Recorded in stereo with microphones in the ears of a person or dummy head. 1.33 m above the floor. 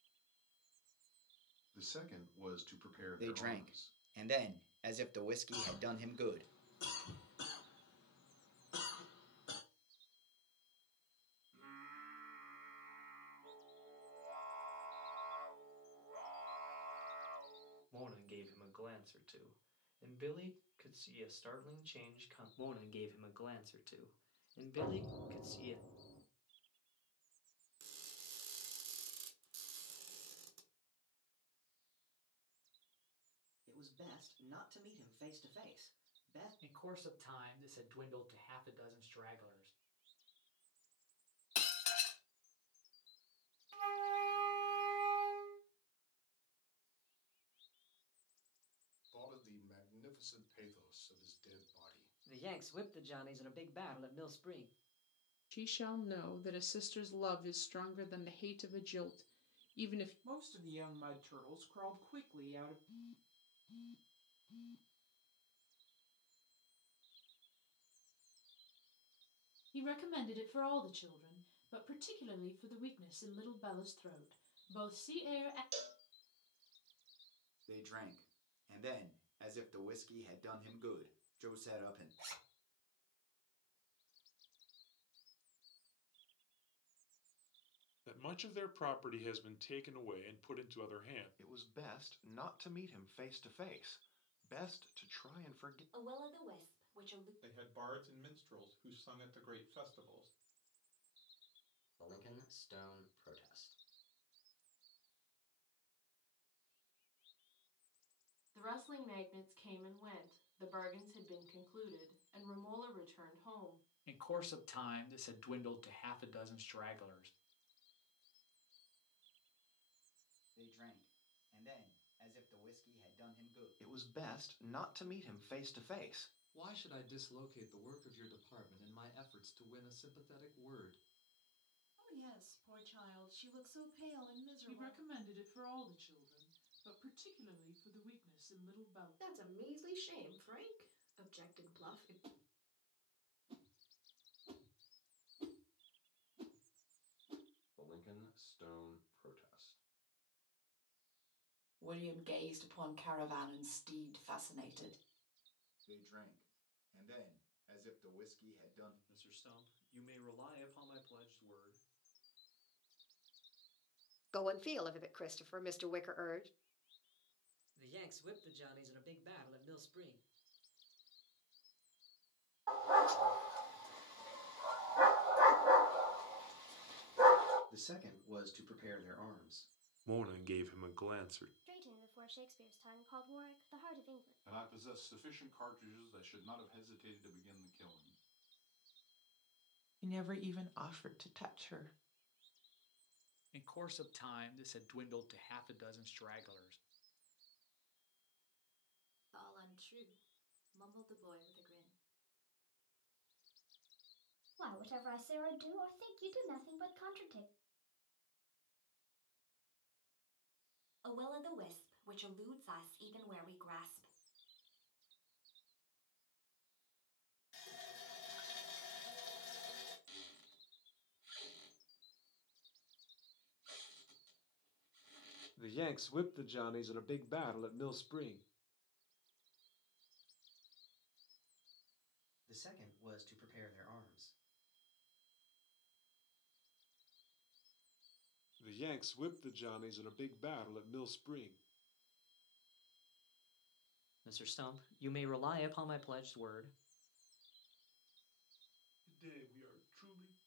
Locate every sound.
1.7 s a man speaking: 10° right (ahead or behind), 1.2 m
3.2 s a man speaking: 45° right (ahead or behind), 0.6 m
5.5 s a cough: 60° left (ahead or behind), 1.0 m
11.5 s singing: 65° right (ahead or behind), 1.4 m
17.9 s a man speaking: 5° right (ahead or behind), 1.6 m
22.6 s a man speaking: 75° left (ahead or behind), 1.1 m
24.8 s an explosion: 15° right (ahead or behind), 2 m
27.8 s crushing: 70° right (ahead or behind), 1.0 m
33.7 s a man speaking: 50° right (ahead or behind), 0.8 m
36.6 s a man speaking: 70° right (ahead or behind), 1.0 m
41.5 s dishes clattering: 45° left (ahead or behind), 0.9 m
43.7 s a flute: 35° right (ahead or behind), 0.7 m
49.1 s a man speaking: 55° left (ahead or behind), 1.4 m
52.3 s a man speaking: 5° left (ahead or behind), 1.0 m
55.5 s a woman speaking: 50° left (ahead or behind), 0.5 m
60.2 s a woman speaking: 50° right (ahead or behind), 0.8 m
62.9 s a phone buzzing: 30° left (ahead or behind), 0.5 m
69.7 s a woman speaking: 55° left (ahead or behind), 1.2 m
75.7 s a cowbell: 35° right (ahead or behind), 0.6 m
77.7 s a man speaking: 70° right (ahead or behind), 0.8 m
82.2 s a zipper: 50° right (ahead or behind), 1.1 m
88.1 s a man speaking: 40° left (ahead or behind), 0.7 m
91.4 s a man speaking: 10° left (ahead or behind), 0.7 m
95.9 s a woman speaking: 25° right (ahead or behind), 1.9 m
97.4 s a man speaking: 30° right (ahead or behind), 1.1 m
102.0 s a man speaking: 35° left (ahead or behind), 1.5 m
108.5 s a woman speaking: 10° right (ahead or behind), 1.9 m
114.1 s a man speaking: 75° left (ahead or behind), 1.2 m
120.6 s a man speaking: 15° right (ahead or behind), 2 m
123.8 s a man speaking: 5° left (ahead or behind), 1.1 m
126.5 s a man speaking: 30° left (ahead or behind), 1.4 m
132.0 s a woman speaking: 70° right (ahead or behind), 1.5 m
134.7 s a woman speaking: 35° right (ahead or behind), 1.9 m
139.2 s a woman speaking: 45° right (ahead or behind), 1.6 m
142.2 s a whoosh: 30° right (ahead or behind), 0.6 m
147.8 s a man speaking: 50° left (ahead or behind), 0.9 m
151.8 s a woman speaking: 35° right (ahead or behind), 1.7 m
155.9 s a man speaking: 70° right (ahead or behind), 1.2 m
159.1 s a man speaking: 70° left (ahead or behind), 1.4 m
164.3 s a woman speaking: 5° left (ahead or behind), 0.5 m
167.8 s a man speaking: 55° right (ahead or behind), 0.8 m
172.7 s a dog barking: 20° right (ahead or behind), 2 m
177.7 s a man speaking: 15° right (ahead or behind), 1.1 m
180.1 s a man speaking: 80° right, 0.6 m
181.7 s a woman speaking: 30° right (ahead or behind), 0.7 m
184.4 s a man speaking: 35° right (ahead or behind), 1.9 m
190.0 s a woman speaking: 5° right (ahead or behind), 0.7 m
193.5 s a man speaking: 60° left (ahead or behind), 0.6 m
199.3 s a woman speaking: 80° right, 1.6 m
204.6 s a woman speaking: 70° right (ahead or behind), 0.8 m
211.0 s a woman speaking: 70° right (ahead or behind), 1.3 m
217.5 s a running tap: 70° left (ahead or behind), 0.9 m
220.1 s a squeak: 55° right (ahead or behind), 1.5 m
225.6 s a man speaking: 25° left (ahead or behind), 0.6 m
232.5 s a man speaking: 15° right (ahead or behind), 2 m
238.6 s a man speaking: 30° left (ahead or behind), 0.6 m
244.2 s a man speaking: 75° left (ahead or behind), 0.7 m
249.1 s a man speaking: 45° right (ahead or behind), 1.7 m